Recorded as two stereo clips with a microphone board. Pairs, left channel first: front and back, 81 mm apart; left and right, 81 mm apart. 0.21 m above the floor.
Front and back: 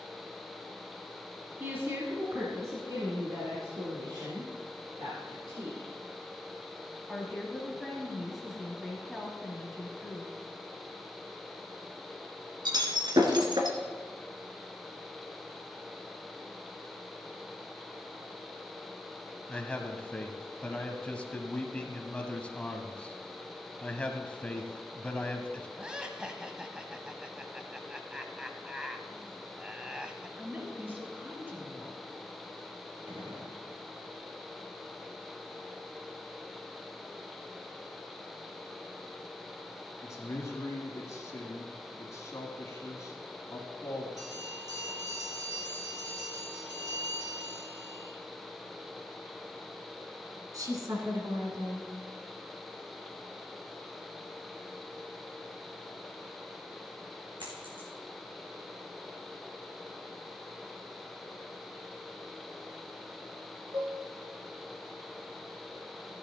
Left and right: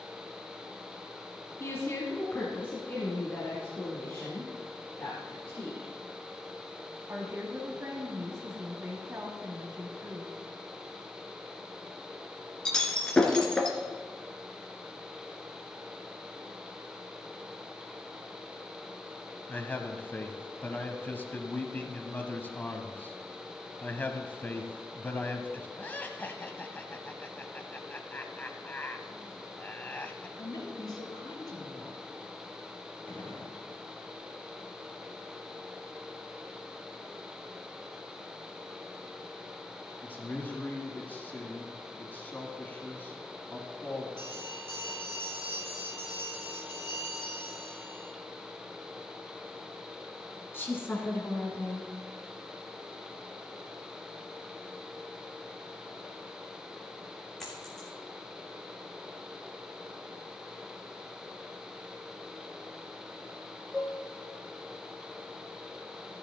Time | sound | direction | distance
1.6 | a woman speaking | 125° left | 1.5 m
7.1 | a woman speaking | 90° right | 1.6 m
12.7 | breaking glass | 170° left | 1.7 m
19.5 | a man speaking | 55° left | 1.1 m
25.8 | laughter | 115° left | 1.1 m
30.4 | a woman speaking | 115° left | 3.5 m
33.1 | a gunshot | 160° left | 3 m
40.0 | a man speaking | 35° left | 2 m
44.2 | a bell | 145° right | 5.5 m
50.5 | a woman speaking | 150° left | 2 m
57.4 | a dropped coin | 175° left | 3.5 m
63.7 | dishes clattering | straight behind | 4.5 m